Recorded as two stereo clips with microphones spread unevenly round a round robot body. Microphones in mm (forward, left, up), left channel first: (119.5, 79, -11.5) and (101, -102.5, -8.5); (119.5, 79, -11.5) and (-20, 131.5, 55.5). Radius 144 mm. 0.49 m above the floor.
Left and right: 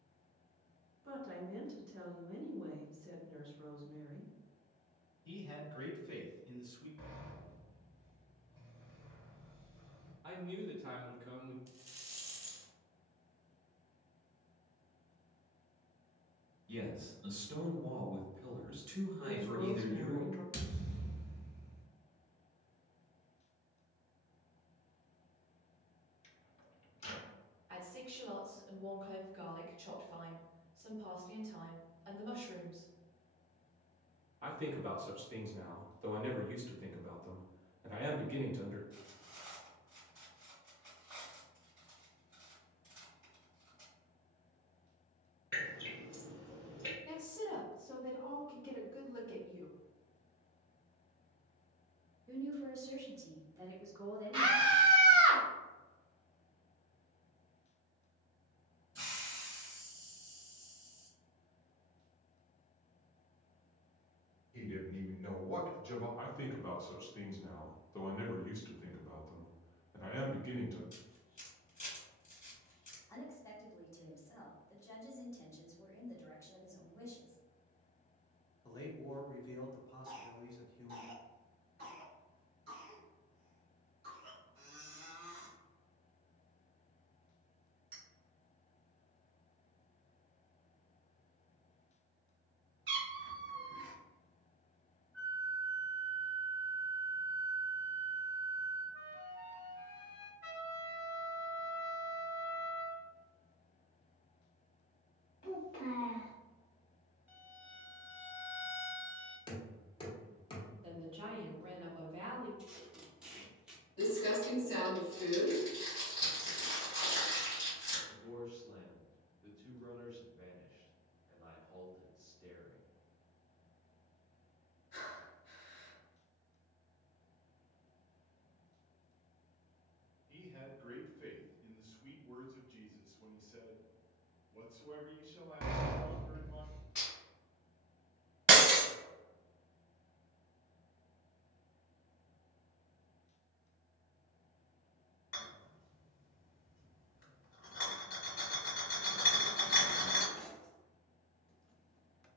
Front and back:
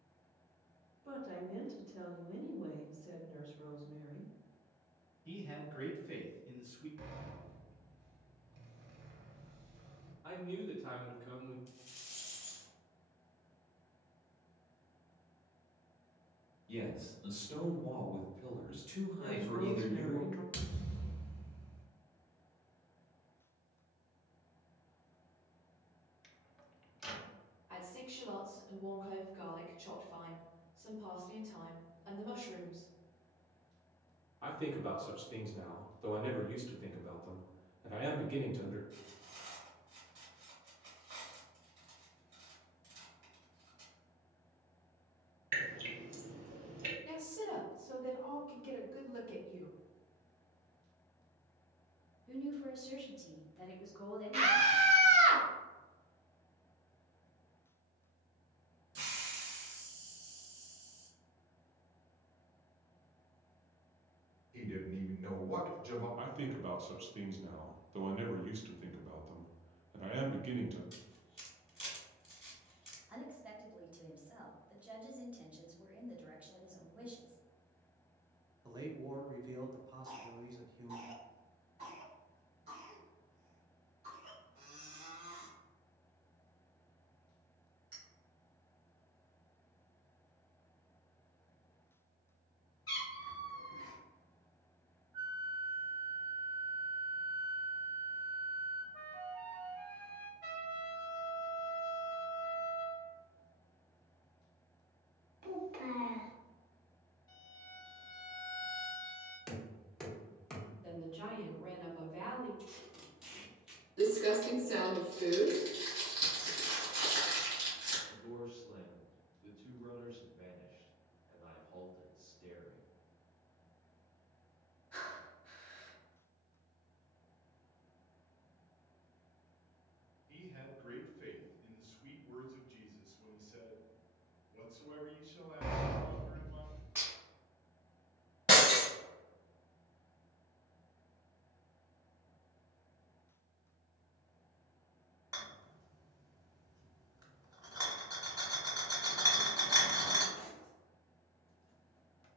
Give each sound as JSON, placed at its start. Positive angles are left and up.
{"t": 1.0, "sound": "a woman speaking", "azimuth_deg": -135, "distance_m": 1.2}
{"t": 5.2, "sound": "a man speaking", "azimuth_deg": 25, "distance_m": 1.3}
{"t": 7.0, "sound": "a sliding door", "azimuth_deg": 165, "distance_m": 0.5}
{"t": 10.2, "sound": "a man speaking", "azimuth_deg": -100, "distance_m": 0.9}
{"t": 11.7, "sound": "a rattle", "azimuth_deg": -25, "distance_m": 1.2}
{"t": 16.7, "sound": "a man speaking", "azimuth_deg": -130, "distance_m": 1.0}
{"t": 19.2, "sound": "a woman speaking", "azimuth_deg": 35, "distance_m": 1.0}
{"t": 20.5, "sound": "a thud", "azimuth_deg": 50, "distance_m": 1.2}
{"t": 26.2, "sound": "a microwave", "azimuth_deg": 45, "distance_m": 0.9}
{"t": 27.7, "sound": "a woman speaking", "azimuth_deg": -100, "distance_m": 1.1}
{"t": 34.4, "sound": "a man speaking", "azimuth_deg": -125, "distance_m": 0.9}
{"t": 38.9, "sound": "cutlery clinking", "azimuth_deg": 180, "distance_m": 1.3}
{"t": 45.5, "sound": "dripping", "azimuth_deg": 165, "distance_m": 0.7}
{"t": 47.0, "sound": "a woman speaking", "azimuth_deg": 155, "distance_m": 1.3}
{"t": 52.3, "sound": "a woman speaking", "azimuth_deg": -40, "distance_m": 1.0}
{"t": 54.3, "sound": "a scream", "azimuth_deg": -140, "distance_m": 0.7}
{"t": 59.0, "sound": "a hiss", "azimuth_deg": 165, "distance_m": 0.9}
{"t": 64.5, "sound": "a man speaking", "azimuth_deg": 140, "distance_m": 1.8}
{"t": 66.2, "sound": "a man speaking", "azimuth_deg": 115, "distance_m": 0.7}
{"t": 70.9, "sound": "a camera shutter", "azimuth_deg": 50, "distance_m": 1.6}
{"t": 73.1, "sound": "a woman speaking", "azimuth_deg": 35, "distance_m": 1.0}
{"t": 78.7, "sound": "a man speaking", "azimuth_deg": 70, "distance_m": 0.7}
{"t": 80.0, "sound": "a cough", "azimuth_deg": -130, "distance_m": 1.4}
{"t": 84.5, "sound": "a squeak", "azimuth_deg": -165, "distance_m": 0.7}
{"t": 87.9, "sound": "a clink", "azimuth_deg": -150, "distance_m": 1.0}
{"t": 92.9, "sound": "a cat meowing", "azimuth_deg": -85, "distance_m": 0.8}
{"t": 95.1, "sound": "a flute", "azimuth_deg": -165, "distance_m": 1.1}
{"t": 98.9, "sound": "a flute", "azimuth_deg": 60, "distance_m": 0.7}
{"t": 100.4, "sound": "a trumpet", "azimuth_deg": -175, "distance_m": 1.4}
{"t": 105.4, "sound": "a child speaking", "azimuth_deg": 130, "distance_m": 1.1}
{"t": 107.3, "sound": "a violin", "azimuth_deg": -15, "distance_m": 1.0}
{"t": 109.5, "sound": "knocking", "azimuth_deg": 35, "distance_m": 0.9}
{"t": 110.8, "sound": "a woman speaking", "azimuth_deg": -70, "distance_m": 1.1}
{"t": 112.6, "sound": "tape being pulled", "azimuth_deg": -15, "distance_m": 0.8}
{"t": 114.0, "sound": "crumpling", "azimuth_deg": 155, "distance_m": 1.8}
{"t": 118.1, "sound": "a man speaking", "azimuth_deg": 175, "distance_m": 1.4}
{"t": 124.9, "sound": "breathing", "azimuth_deg": 65, "distance_m": 1.0}
{"t": 130.3, "sound": "a man speaking", "azimuth_deg": 160, "distance_m": 1.6}
{"t": 135.6, "sound": "a sliding door", "azimuth_deg": -95, "distance_m": 0.5}
{"t": 136.9, "sound": "dishes clattering", "azimuth_deg": 75, "distance_m": 1.5}
{"t": 138.5, "sound": "breaking glass", "azimuth_deg": -100, "distance_m": 0.8}
{"t": 145.3, "sound": "a rattle", "azimuth_deg": 90, "distance_m": 1.2}
{"t": 150.3, "sound": "cutlery clinking", "azimuth_deg": 0, "distance_m": 0.7}